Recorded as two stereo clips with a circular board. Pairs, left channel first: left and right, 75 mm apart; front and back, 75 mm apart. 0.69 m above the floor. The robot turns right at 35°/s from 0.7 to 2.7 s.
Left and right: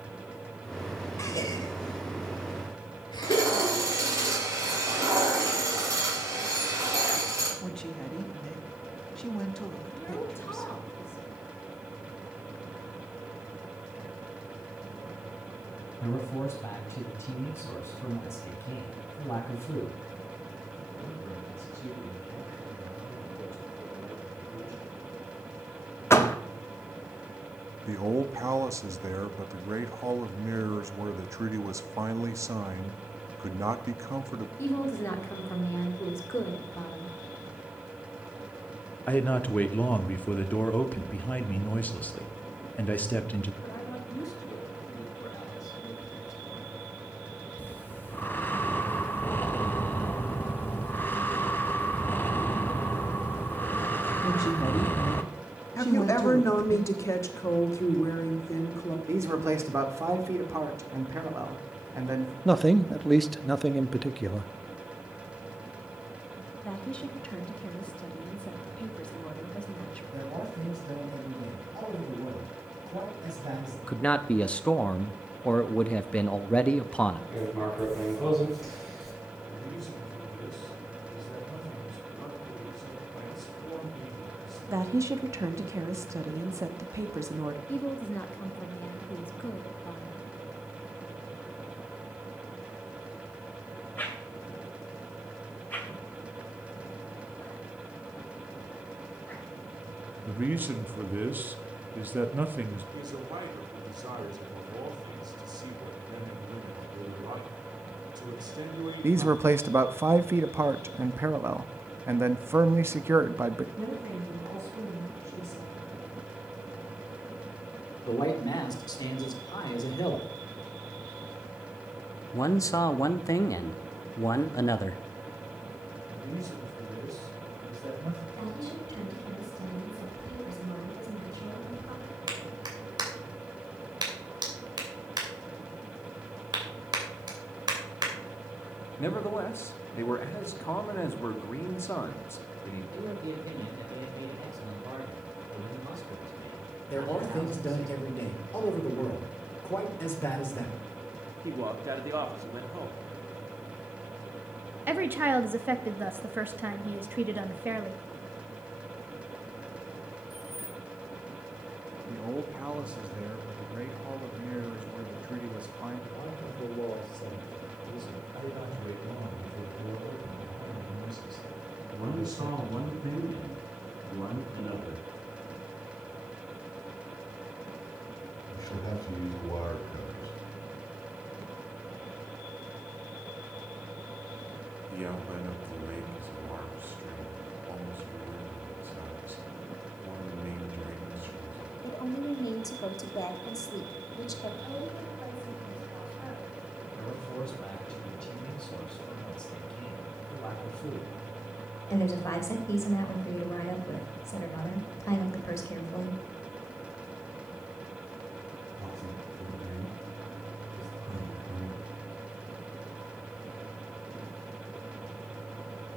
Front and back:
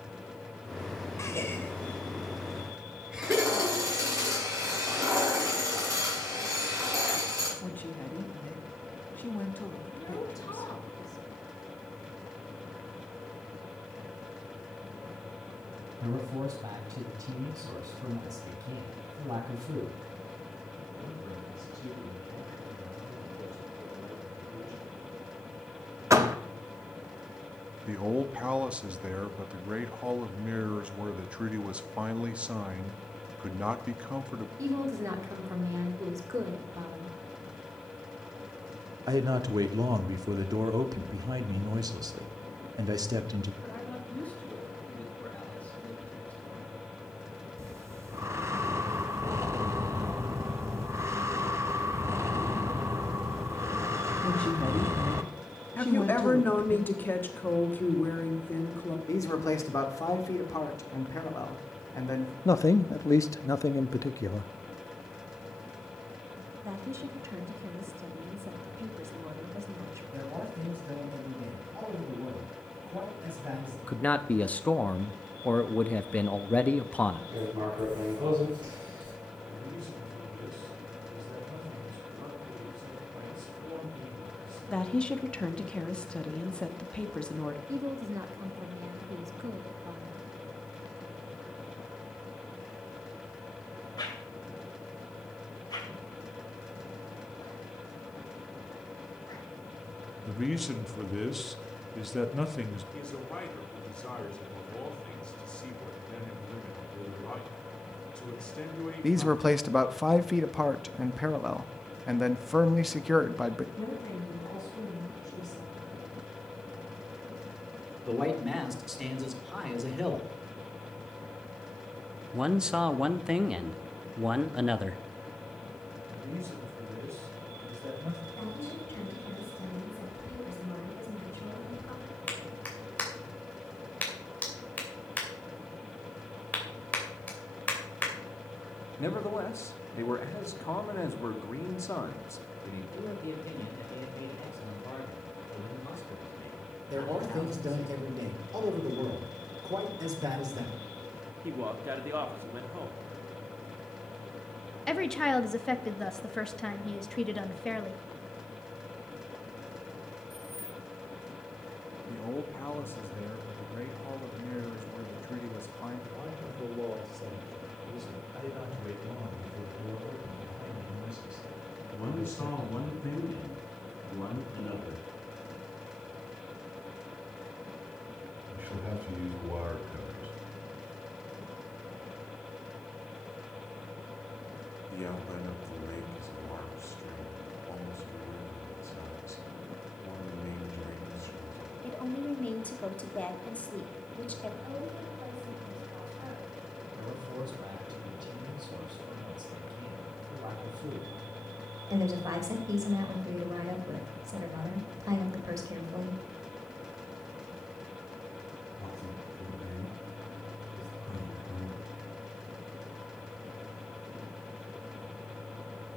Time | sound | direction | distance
1.2 | a gasp | 50° left | 2.0 m
3.2 | hammering | 135° right | 4 m
7.6 | a woman speaking | 20° left | 1.1 m
9.9 | a woman speaking | 35° left | 2.5 m
16.0 | a man speaking | 150° left | 5.5 m
20.9 | a man speaking | 35° right | 6 m
26.1 | a door slam | 140° left | 1.1 m
27.9 | a man speaking | 110° right | 0.6 m
34.6 | a woman speaking | 140° left | 2.5 m
39.1 | a man speaking | 155° left | 1.0 m
43.6 | a man speaking | 65° left | 1.6 m
47.6 | breathing | 145° left | 0.7 m
54.2 | a woman speaking | 65° left | 0.9 m
55.8 | a woman speaking | 55° left | 1.4 m
59.1 | a man speaking | 40° right | 1.7 m
62.5 | a man speaking | straight ahead | 0.6 m
66.6 | a woman speaking | 160° left | 1.4 m
70.1 | a man speaking | 115° right | 5.5 m
73.9 | a man speaking | 40° left | 0.6 m
77.3 | writing | 175° right | 5.5 m
79.5 | a man speaking | straight behind | 6 m
84.7 | a woman speaking | 70° right | 1.1 m
87.7 | a woman speaking | 145° left | 0.9 m
94.0 | a whoosh | 20° left | 2.5 m
100.3 | a man speaking | 100° right | 0.9 m
102.9 | a man speaking | 80° right | 2 m
109.0 | a man speaking | 95° right | 0.6 m
113.8 | a woman speaking | 40° right | 6 m
118.0 | a man speaking | 95° left | 1.9 m
122.3 | a man speaking | 105° left | 0.7 m
126.1 | a man speaking | 130° right | 3.5 m
128.3 | a woman speaking | 60° right | 7.5 m
132.3 | a clap | 70° right | 3 m
139.0 | a man speaking | 40° left | 1.2 m
142.9 | a man speaking | 50° right | 3 m
146.9 | a man speaking | 150° left | 2.5 m
151.4 | a man speaking | 125° right | 1.3 m
154.9 | a woman speaking | 75° right | 0.8 m
160.3 | keys jangling | 170° right | 6.5 m
162.1 | a man speaking | 30° right | 0.9 m
166.1 | a man speaking | 90° left | 1.8 m
168.3 | a man speaking | 105° right | 4 m
171.9 | a man speaking | 65° right | 7 m
178.5 | a man speaking | 120° left | 2.5 m
184.9 | a man speaking | 35° right | 1.7 m
191.8 | a woman speaking | 65° left | 1.4 m
194.6 | a woman speaking | 155° right | 8 m
196.9 | a man speaking | 165° left | 3 m
201.9 | a woman speaking | 140° left | 2.5 m
208.8 | a man speaking | 40° right | 6.5 m